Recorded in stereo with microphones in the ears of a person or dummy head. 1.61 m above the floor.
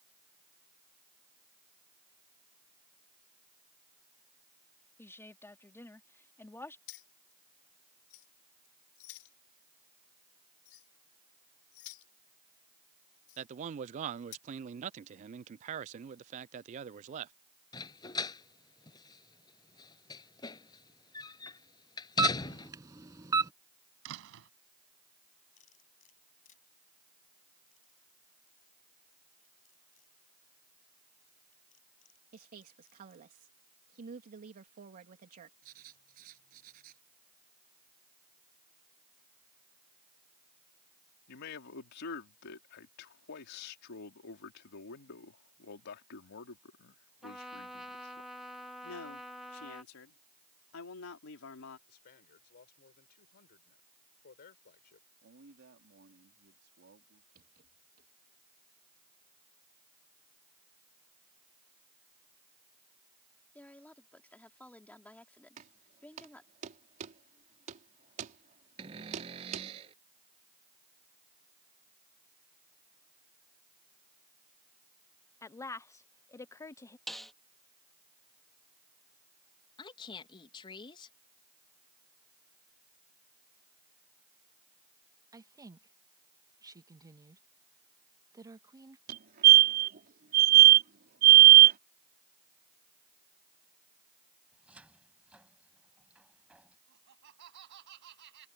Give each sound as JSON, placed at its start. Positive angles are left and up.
{"t": 5.0, "sound": "a woman speaking", "side_deg": 15}
{"t": 6.9, "sound": "keys jangling", "side_deg": 70}
{"t": 13.4, "sound": "a man speaking", "side_deg": -45}
{"t": 17.7, "sound": "a dog barking", "side_deg": 20}
{"t": 22.2, "sound": "a camera shutter", "side_deg": -20}
{"t": 24.1, "sound": "a door slam", "side_deg": -70}
{"t": 25.6, "sound": "cutlery clinking", "side_deg": 50}
{"t": 32.3, "sound": "a woman speaking", "side_deg": -45}
{"t": 35.6, "sound": "writing", "side_deg": -50}
{"t": 41.3, "sound": "a man speaking", "side_deg": 70}
{"t": 47.2, "sound": "a trumpet", "side_deg": -5}
{"t": 48.8, "sound": "a man speaking", "side_deg": 85}
{"t": 51.9, "sound": "a man speaking", "side_deg": 60}
{"t": 55.2, "sound": "a man speaking", "side_deg": -65}
{"t": 57.4, "sound": "a rattle", "side_deg": -55}
{"t": 63.5, "sound": "a woman speaking", "side_deg": 10}
{"t": 65.6, "sound": "knocking", "side_deg": -45}
{"t": 68.8, "sound": "a cupboard door", "side_deg": -35}
{"t": 75.4, "sound": "a woman speaking", "side_deg": 20}
{"t": 77.1, "sound": "a snare drum", "side_deg": 0}
{"t": 79.8, "sound": "a woman speaking", "side_deg": 25}
{"t": 85.3, "sound": "a woman speaking", "side_deg": -15}
{"t": 89.1, "sound": "a fire alarm", "side_deg": -55}
{"t": 94.5, "sound": "a cupboard door", "side_deg": -10}
{"t": 96.9, "sound": "laughter", "side_deg": -65}